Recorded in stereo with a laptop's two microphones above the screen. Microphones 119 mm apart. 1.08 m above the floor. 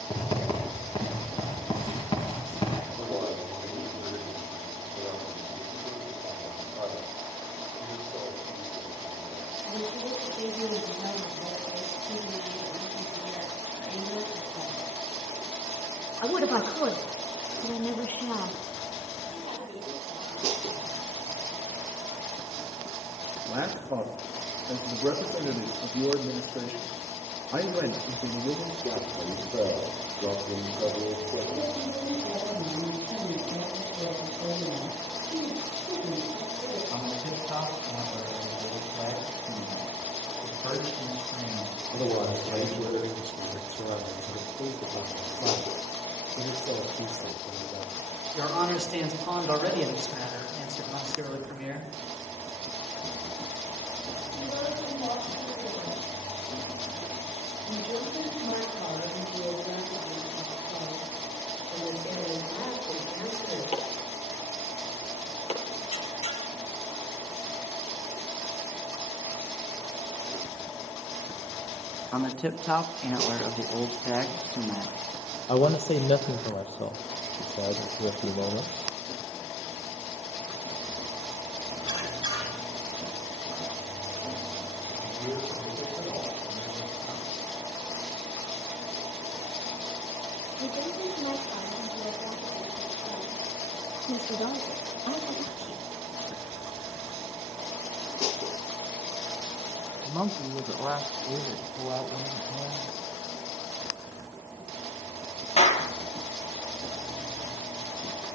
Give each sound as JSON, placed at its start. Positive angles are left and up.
{"t": 0.1, "sound": "writing", "side_deg": 45, "distance_m": 4.5}
{"t": 2.9, "sound": "a man speaking", "side_deg": -15, "distance_m": 4.0}
{"t": 9.7, "sound": "a woman speaking", "side_deg": 5, "distance_m": 8.5}
{"t": 16.2, "sound": "a woman speaking", "side_deg": 15, "distance_m": 2.5}
{"t": 19.3, "sound": "a woman speaking", "side_deg": 80, "distance_m": 6.5}
{"t": 23.5, "sound": "a man speaking", "side_deg": -20, "distance_m": 1.2}
{"t": 28.8, "sound": "a man speaking", "side_deg": 0, "distance_m": 2.0}
{"t": 31.5, "sound": "a woman speaking", "side_deg": -40, "distance_m": 6.5}
{"t": 36.9, "sound": "a man speaking", "side_deg": 10, "distance_m": 5.0}
{"t": 41.9, "sound": "a man speaking", "side_deg": 75, "distance_m": 3.0}
{"t": 48.3, "sound": "a man speaking", "side_deg": 0, "distance_m": 3.5}
{"t": 54.4, "sound": "a woman speaking", "side_deg": 40, "distance_m": 5.5}
{"t": 57.7, "sound": "a woman speaking", "side_deg": 55, "distance_m": 7.5}
{"t": 61.7, "sound": "a woman speaking", "side_deg": 35, "distance_m": 10.0}
{"t": 63.7, "sound": "chopping", "side_deg": 70, "distance_m": 2.5}
{"t": 65.8, "sound": "a squeak", "side_deg": 65, "distance_m": 2.5}
{"t": 72.1, "sound": "a man speaking", "side_deg": 10, "distance_m": 1.2}
{"t": 75.5, "sound": "a man speaking", "side_deg": 55, "distance_m": 0.6}
{"t": 81.8, "sound": "a squeak", "side_deg": -40, "distance_m": 6.5}
{"t": 85.0, "sound": "a man speaking", "side_deg": 25, "distance_m": 7.5}
{"t": 90.6, "sound": "a woman speaking", "side_deg": 75, "distance_m": 3.0}
{"t": 94.1, "sound": "a woman speaking", "side_deg": 65, "distance_m": 1.7}
{"t": 100.0, "sound": "a woman speaking", "side_deg": -10, "distance_m": 1.2}
{"t": 105.6, "sound": "a clap", "side_deg": 70, "distance_m": 2.0}